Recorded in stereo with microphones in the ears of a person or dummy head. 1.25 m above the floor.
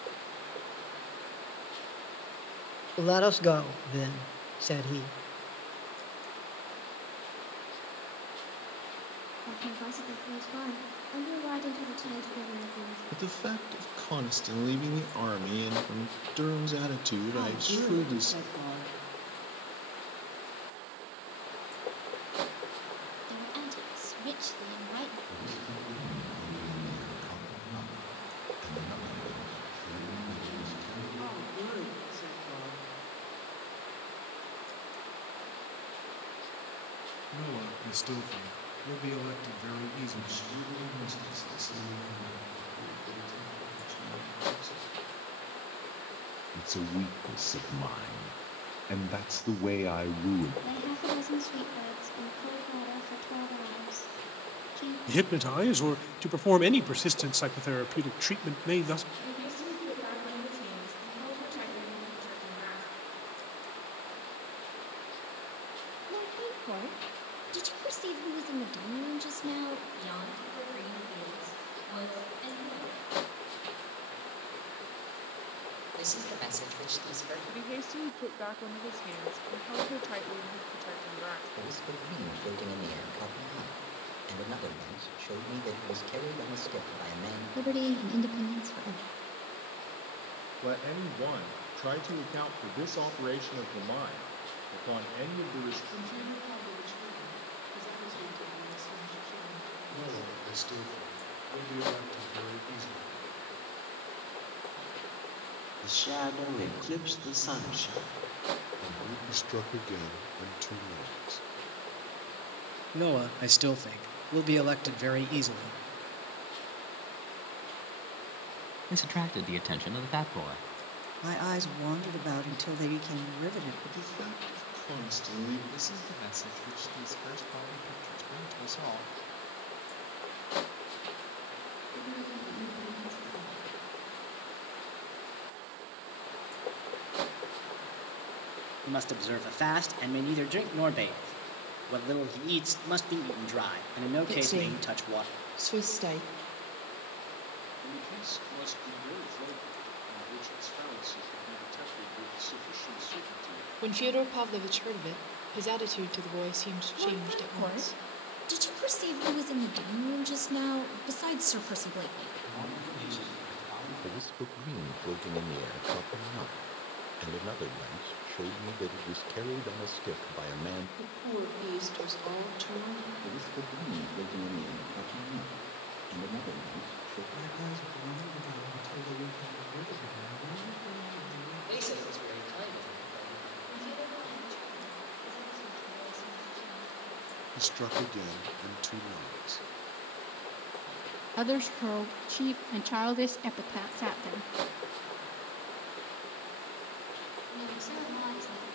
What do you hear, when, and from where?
3.0 s a man speaking: 10° left (ahead or behind), 0.5 m
9.5 s a woman speaking: 15° right (ahead or behind), 2 m
13.1 s a man speaking: 25° right (ahead or behind), 0.5 m
17.3 s a woman speaking: 75° right (ahead or behind), 1.5 m
23.3 s a woman speaking: 80° right, 1.2 m
25.3 s a man speaking: 75° right (ahead or behind), 5.5 m
31.2 s a woman speaking: 5° right (ahead or behind), 4 m
37.3 s a man speaking: 60° left (ahead or behind), 1.6 m
40.1 s a man speaking: 70° right (ahead or behind), 3.5 m
46.5 s a man speaking: 10° left (ahead or behind), 0.6 m
50.6 s a woman speaking: 60° left (ahead or behind), 2.5 m
55.1 s a man speaking: 5° right (ahead or behind), 0.5 m
59.2 s a woman speaking: 25° right (ahead or behind), 8.5 m
66.1 s a woman speaking: 30° right (ahead or behind), 1.2 m
70.0 s a woman speaking: 80° right, 8.5 m
76.0 s a man speaking: 65° right (ahead or behind), 3 m
77.5 s a woman speaking: centre (ahead or behind), 0.7 m
81.6 s a man speaking: 55° right (ahead or behind), 2 m
87.5 s a woman speaking: 25° right (ahead or behind), 1.1 m
90.6 s a man speaking: 55° right (ahead or behind), 1.0 m
95.9 s a woman speaking: 75° right (ahead or behind), 2.5 m
99.9 s a man speaking: 85° right, 3 m
105.8 s a woman speaking: 10° right (ahead or behind), 2.5 m
109.3 s a man speaking: 40° left (ahead or behind), 0.7 m
112.9 s a man speaking: 70° right (ahead or behind), 0.7 m
118.9 s a man speaking: 15° right (ahead or behind), 0.9 m
121.2 s a woman speaking: 65° right (ahead or behind), 0.9 m
123.8 s a man speaking: 55° right (ahead or behind), 2 m
125.7 s a man speaking: 50° left (ahead or behind), 1.9 m
131.9 s a woman speaking: 20° left (ahead or behind), 3.5 m
138.9 s a man speaking: 65° right (ahead or behind), 1.2 m
144.3 s a woman speaking: 40° right (ahead or behind), 1.3 m
147.8 s a man speaking: 75° right (ahead or behind), 2.0 m
153.8 s a woman speaking: 40° right (ahead or behind), 0.7 m
157.0 s a woman speaking: 70° right (ahead or behind), 1.6 m
162.4 s a man speaking: 5° right (ahead or behind), 10 m
164.0 s a man speaking: 10° right (ahead or behind), 0.5 m
171.0 s a woman speaking: 75° right (ahead or behind), 2.5 m
173.2 s a man speaking: 40° right (ahead or behind), 1.9 m
177.3 s a woman speaking: 50° left (ahead or behind), 4 m
181.7 s a man speaking: 80° right, 5 m
183.7 s a woman speaking: 30° left (ahead or behind), 6 m
187.6 s a man speaking: 75° right (ahead or behind), 0.7 m
191.4 s a woman speaking: 10° right (ahead or behind), 0.6 m
197.5 s a woman speaking: 45° left (ahead or behind), 4.5 m